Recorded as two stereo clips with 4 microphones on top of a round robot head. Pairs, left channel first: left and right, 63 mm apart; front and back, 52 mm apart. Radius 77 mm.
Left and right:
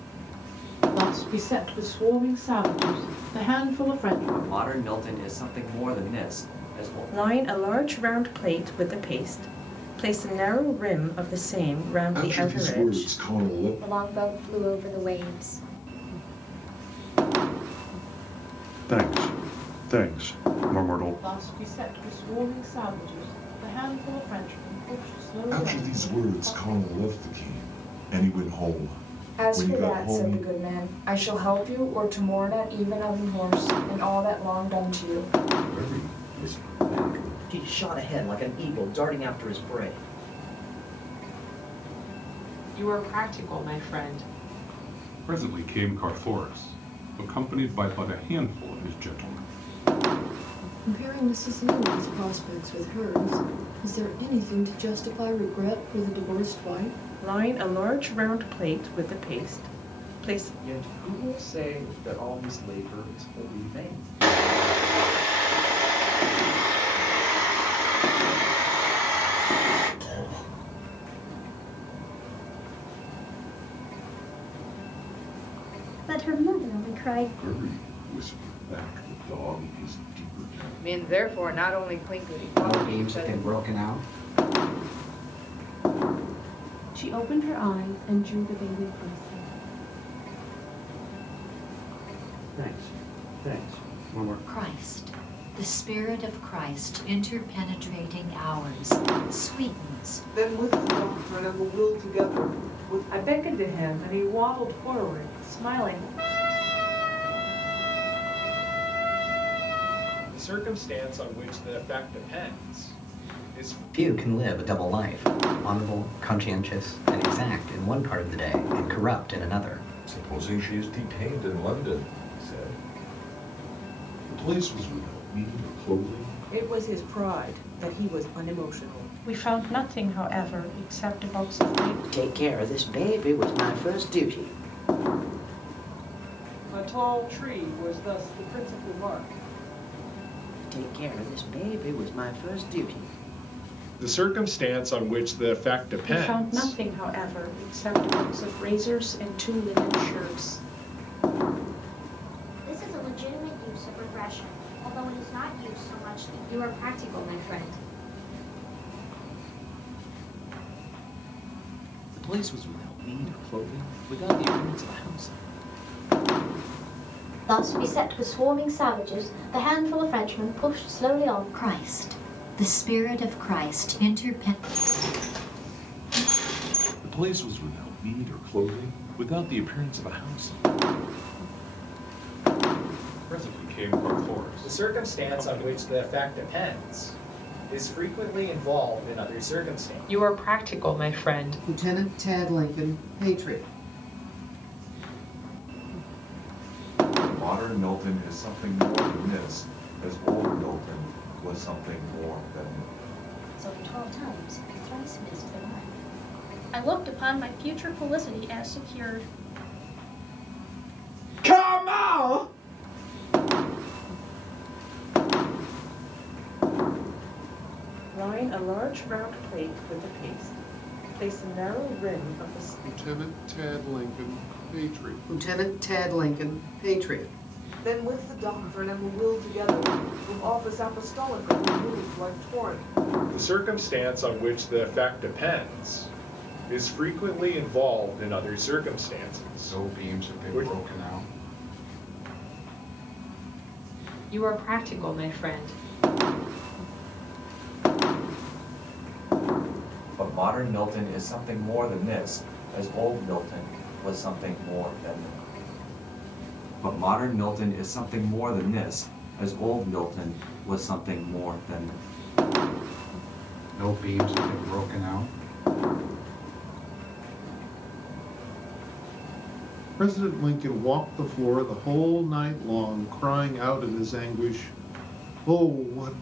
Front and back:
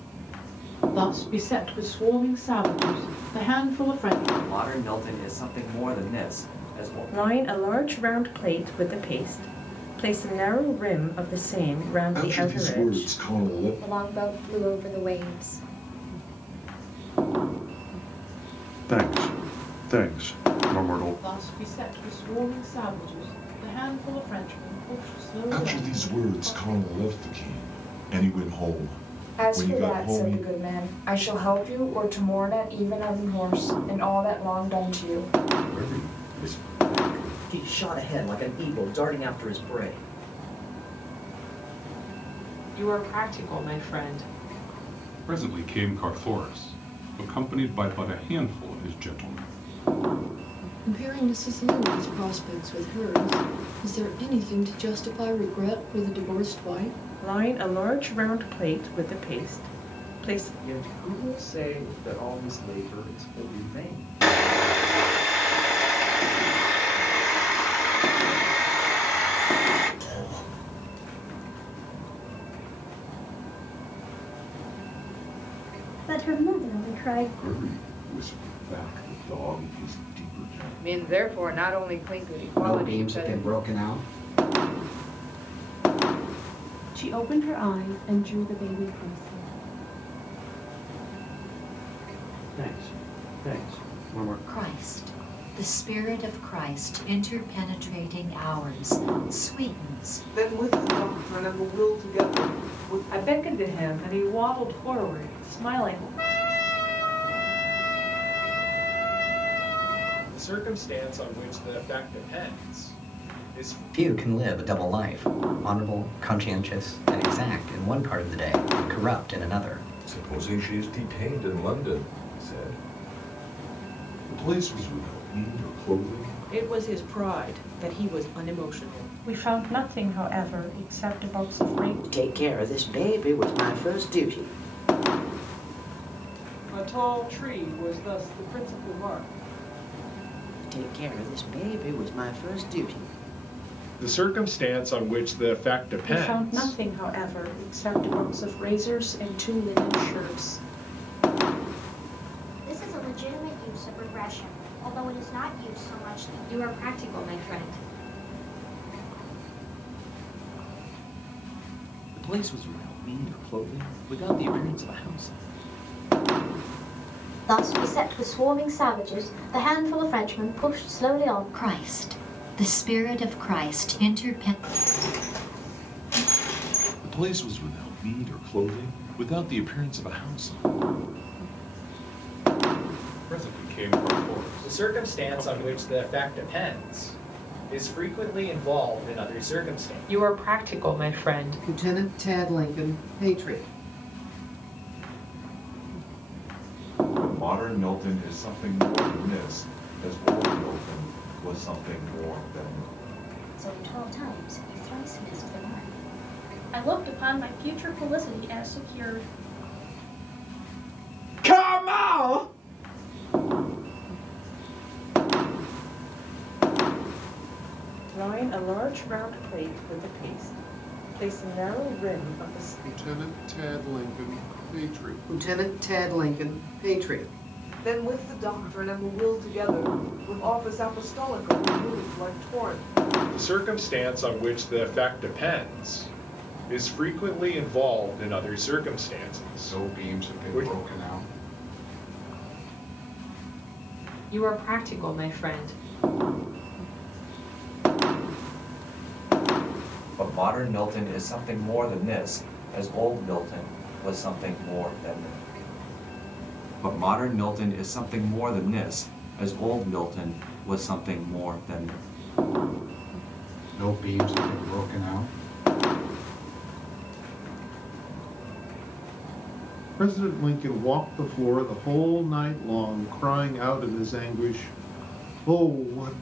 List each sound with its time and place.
0.9 s a woman speaking: 65° right, 2 m; by 4.2 s 45° left, 1.3 m
4.3 s a man speaking: 10° left, 1.2 m
7.1 s a woman speaking: 10° right, 1.1 m
12.2 s a man speaking: 25° right, 1.7 m
13.8 s a woman speaking: 30° right, 1.5 m
18.9 s a man speaking: 40° left, 0.8 m
21.2 s a woman speaking: 30° right, 3 m
25.5 s a man speaking: 100° right, 1.1 m
29.4 s a woman speaking: 40° right, 3 m
35.7 s a man speaking: 100° right, 1.4 m
37.5 s a man speaking: 20° left, 2 m
42.7 s a woman speaking: 15° right, 3 m
45.3 s a man speaking: 115° right, 1.3 m
50.9 s a woman speaking: 80° right, 1.6 m
57.2 s a woman speaking: 30° right, 1.0 m
60.6 s a woman speaking: 10° right, 1.8 m
64.2 s sawing: 25° right, 3 m
70.0 s a clunk: 25° left, 1.0 m
76.1 s a woman speaking: 10° right, 1.4 m
77.4 s a man speaking: 25° right, 1.6 m
80.8 s a man speaking: 145° left, 1.0 m
82.6 s a man speaking: 30° right, 3 m
87.0 s a woman speaking: 35° left, 0.8 m
92.6 s a man speaking: 90° right, 2 m
94.5 s a woman speaking: 10° left, 1.7 m
100.3 s a woman speaking: 40° right, 1.9 m
103.1 s a woman speaking: 45° right, 1.6 m
106.2 s a trumpet: 10° right, 1.3 m
110.3 s a man speaking: 15° right, 1.5 m
113.9 s a man speaking: 90° left, 1.3 m
120.1 s a man speaking: 20° right, 3.5 m
124.3 s a man speaking: 5° left, 2 m
126.5 s a woman speaking: 90° right, 1.1 m
129.2 s a woman speaking: 160° left, 1.1 m
132.0 s a woman speaking: 25° left, 1.4 m
136.7 s a woman speaking: 40° right, 1.5 m
140.6 s a woman speaking: 70° left, 0.9 m
144.0 s a man speaking: 15° right, 0.8 m
146.1 s a woman speaking: 10° left, 1.5 m
152.7 s a woman speaking: 20° right, 3 m
156.5 s a woman speaking: 70° right, 1.5 m
162.2 s a man speaking: 25° left, 0.8 m
167.5 s a woman speaking: 20° right, 3.5 m
171.5 s a woman speaking: 70° left, 1.3 m
174.6 s dishes clattering: 10° left, 0.9 m
177.0 s a man speaking: 60° right, 0.9 m
183.3 s a man speaking: 25° left, 1.9 m
184.6 s a man speaking: 55° right, 2.5 m
190.1 s a woman speaking: 150° left, 1.0 m
191.7 s a man speaking: 75° right, 2.5 m
197.2 s a man speaking: 60° right, 2 m
203.6 s a woman speaking: 15° right, 3 m
206.7 s a woman speaking: 175° right, 1.1 m
211.4 s a shout: 20° right, 2.5 m
218.1 s a woman speaking: 15° right, 3 m
222.8 s a man speaking: 130° right, 0.8 m
225.3 s a man speaking: 135° left, 1.2 m
227.8 s a woman speaking: 60° right, 1.7 m
233.3 s a man speaking: 55° right, 1.6 m
239.7 s a man speaking: 35° right, 3 m
244.3 s a woman speaking: 20° left, 1.6 m
250.2 s a man speaking: 25° right, 3 m
256.8 s a man speaking: 65° left, 1.4 m
263.8 s a man speaking: 25° right, 3 m
270.0 s a man speaking: 10° left, 0.8 m